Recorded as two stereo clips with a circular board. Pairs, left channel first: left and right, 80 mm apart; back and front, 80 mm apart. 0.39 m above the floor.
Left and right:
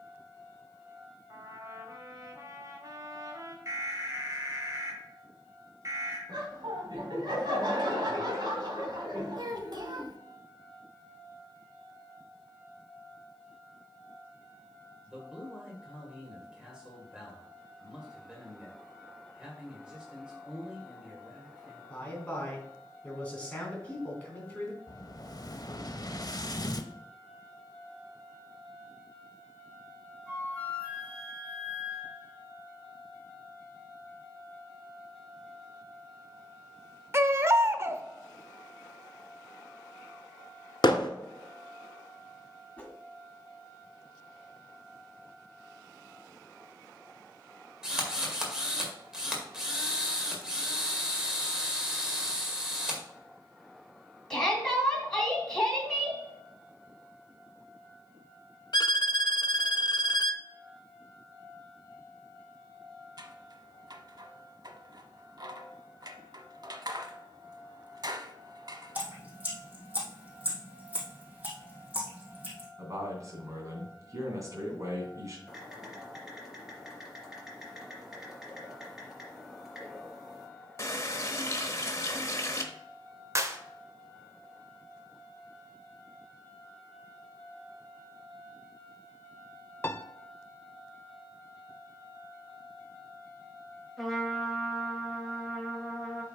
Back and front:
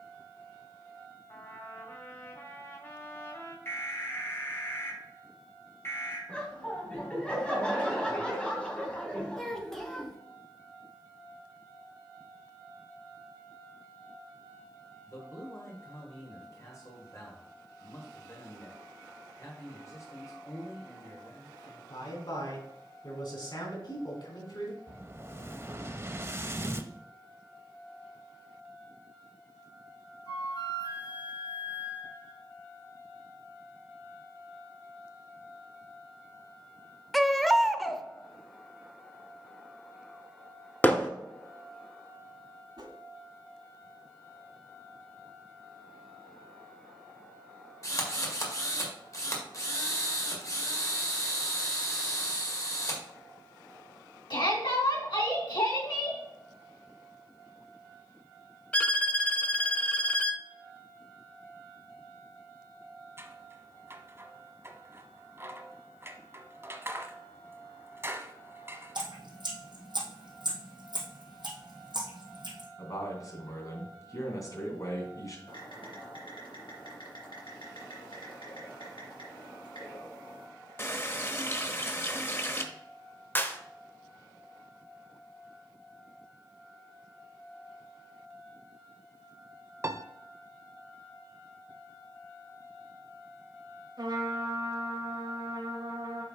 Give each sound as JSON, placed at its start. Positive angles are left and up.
{"t": 1.3, "sound": "a trumpet", "azimuth_deg": -125, "distance_m": 1.8}
{"t": 3.6, "sound": "an alarm", "azimuth_deg": -130, "distance_m": 2.0}
{"t": 6.3, "sound": "laughter", "azimuth_deg": -105, "distance_m": 3.0}
{"t": 9.4, "sound": "a child speaking", "azimuth_deg": -95, "distance_m": 1.3}
{"t": 15.0, "sound": "a man speaking", "azimuth_deg": -165, "distance_m": 1.7}
{"t": 21.9, "sound": "a man speaking", "azimuth_deg": 160, "distance_m": 3.5}
{"t": 24.9, "sound": "an explosion", "azimuth_deg": 55, "distance_m": 0.6}
{"t": 30.2, "sound": "a flute", "azimuth_deg": 155, "distance_m": 2.5}
{"t": 37.1, "sound": "a baby crying", "azimuth_deg": -90, "distance_m": 0.6}
{"t": 40.8, "sound": "hammering", "azimuth_deg": 115, "distance_m": 1.1}
{"t": 42.8, "sound": "a whoosh", "azimuth_deg": 20, "distance_m": 1.4}
{"t": 47.8, "sound": "a drill", "azimuth_deg": -170, "distance_m": 1.9}
{"t": 54.3, "sound": "a shout", "azimuth_deg": 170, "distance_m": 3.0}
{"t": 58.7, "sound": "a violin", "azimuth_deg": 105, "distance_m": 0.5}
{"t": 63.2, "sound": "scissors", "azimuth_deg": -60, "distance_m": 0.8}
{"t": 69.0, "sound": "dripping", "azimuth_deg": -20, "distance_m": 2.5}
{"t": 72.8, "sound": "a man speaking", "azimuth_deg": -135, "distance_m": 3.0}
{"t": 75.5, "sound": "typing on a keyboard", "azimuth_deg": -175, "distance_m": 4.0}
{"t": 80.8, "sound": "a running tap", "azimuth_deg": 130, "distance_m": 1.0}
{"t": 83.3, "sound": "a clap", "azimuth_deg": -125, "distance_m": 0.8}
{"t": 89.8, "sound": "a piano", "azimuth_deg": 40, "distance_m": 0.5}
{"t": 94.0, "sound": "a trumpet", "azimuth_deg": 0, "distance_m": 1.3}